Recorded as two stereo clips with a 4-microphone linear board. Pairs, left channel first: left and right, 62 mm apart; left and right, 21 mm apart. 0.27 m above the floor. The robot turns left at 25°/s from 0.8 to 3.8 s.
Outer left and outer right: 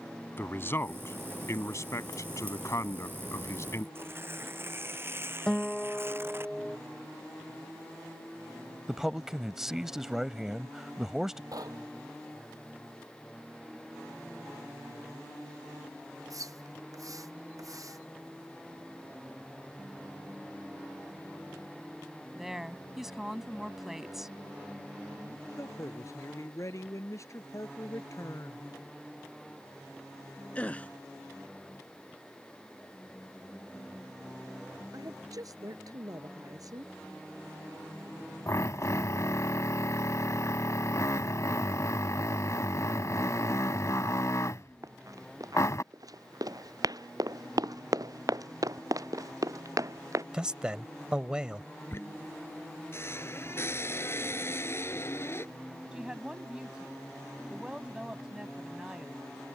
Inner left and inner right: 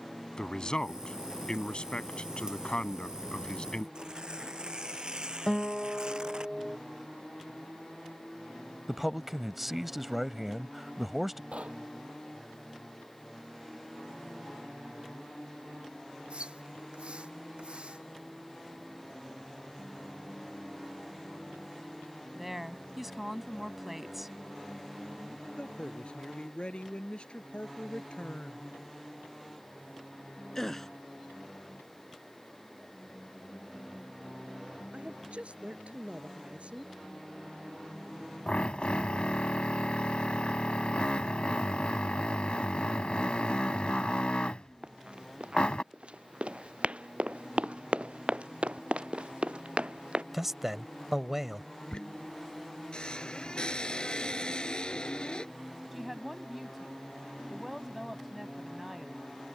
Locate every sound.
0.4 s a man speaking: 135° left; by 3.9 s 60° left
4.0 s tearing paper: 40° right (ahead or behind)
5.5 s a guitar: 15° left (ahead or behind)
8.9 s a man speaking: 5° right (ahead or behind)
11.5 s knocking: 80° right
16.3 s a splash: 65° right (ahead or behind)
22.4 s a woman speaking: 5° right (ahead or behind)
25.6 s a man speaking: 55° left (ahead or behind)
30.6 s a gasp: 25° left (ahead or behind)
34.9 s a woman speaking: 75° right (ahead or behind)
38.5 s a drill: 60° left (ahead or behind)
44.8 s running footsteps: 65° right (ahead or behind); by 50.2 s 60° right (ahead or behind)
50.3 s a man speaking: 15° right (ahead or behind)
51.9 s a squeak: 45° left (ahead or behind)
55.9 s a woman speaking: 15° right (ahead or behind)